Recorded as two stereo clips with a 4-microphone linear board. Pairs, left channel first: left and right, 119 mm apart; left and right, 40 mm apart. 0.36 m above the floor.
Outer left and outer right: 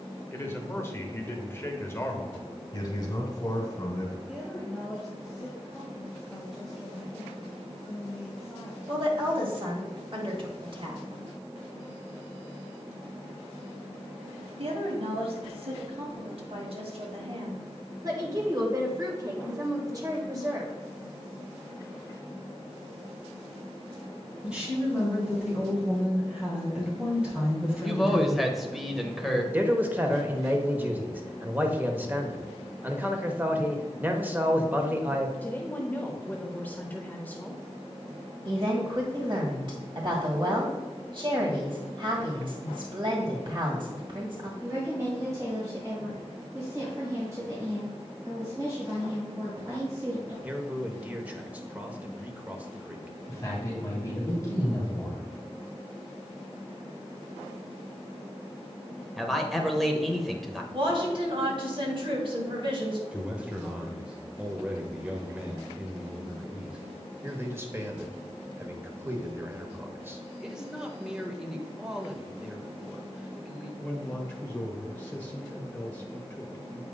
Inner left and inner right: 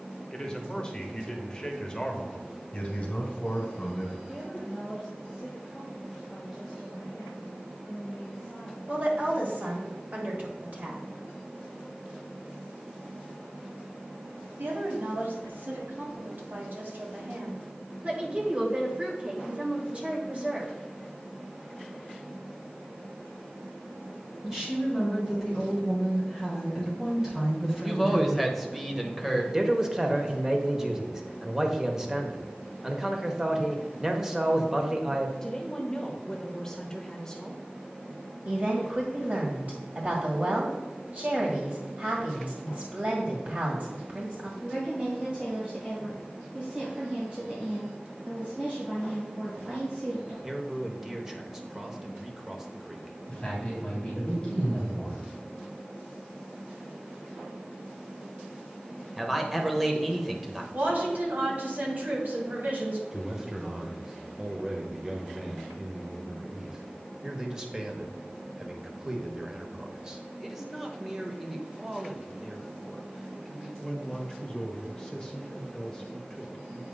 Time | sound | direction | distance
0.3 | a man speaking | 20° left (ahead or behind) | 1.0 m
2.7 | a man speaking | 35° left (ahead or behind) | 1.8 m
4.3 | a woman speaking | centre (ahead or behind) | 1.5 m
8.9 | a woman speaking | 50° right (ahead or behind) | 1.6 m
14.6 | a woman speaking | 60° right (ahead or behind) | 1.9 m
18.0 | a woman speaking | 30° right (ahead or behind) | 1.7 m
24.4 | a woman speaking | 10° right (ahead or behind) | 3 m
27.8 | a man speaking | centre (ahead or behind) | 1.1 m
29.5 | a man speaking | 15° right (ahead or behind) | 0.9 m
35.4 | a woman speaking | 15° left (ahead or behind) | 0.9 m
38.5 | a woman speaking | 40° right (ahead or behind) | 1.8 m
44.6 | a woman speaking | 25° right (ahead or behind) | 2.5 m
50.4 | a man speaking | 15° right (ahead or behind) | 0.9 m
53.3 | a man speaking | 25° left (ahead or behind) | 2.5 m
59.2 | a man speaking | centre (ahead or behind) | 1.0 m
60.7 | a woman speaking | 50° right (ahead or behind) | 2.5 m
63.1 | a man speaking | 10° right (ahead or behind) | 0.9 m
67.2 | a man speaking | 20° right (ahead or behind) | 1.1 m
70.4 | a woman speaking | 5° right (ahead or behind) | 1.0 m
73.8 | a man speaking | 15° left (ahead or behind) | 1.0 m